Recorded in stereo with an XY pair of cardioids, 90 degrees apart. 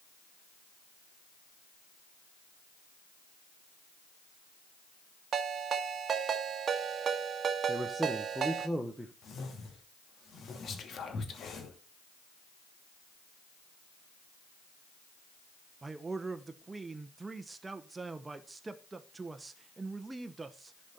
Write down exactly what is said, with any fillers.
They were sitting fully clothed before. Mystery follows. By order of the Queen, three stout Zyobites stepped up to us and relieved us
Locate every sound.
5.3 s a ringtone: 50° right, 1.3 m
7.7 s a man speaking: straight ahead, 1.3 m
9.2 s a whoosh: 60° left, 2.5 m
10.6 s whispering: 60° left, 2.5 m
15.8 s a man speaking: 25° right, 0.9 m